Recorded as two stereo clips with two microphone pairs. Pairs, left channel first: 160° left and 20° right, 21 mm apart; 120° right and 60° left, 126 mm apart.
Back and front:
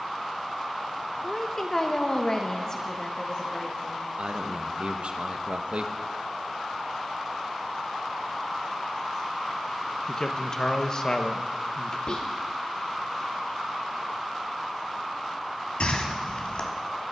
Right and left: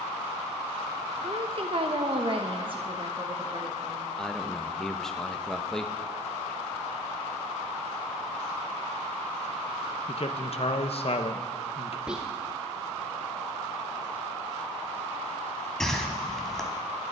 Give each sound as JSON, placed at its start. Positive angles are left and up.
{"t": 1.2, "sound": "a woman speaking", "azimuth_deg": 85, "distance_m": 0.8}
{"t": 4.2, "sound": "a man speaking", "azimuth_deg": -35, "distance_m": 1.1}
{"t": 10.1, "sound": "a man speaking", "azimuth_deg": -150, "distance_m": 1.0}
{"t": 12.1, "sound": "whispering", "azimuth_deg": 140, "distance_m": 1.0}
{"t": 15.8, "sound": "a whoosh", "azimuth_deg": 155, "distance_m": 1.6}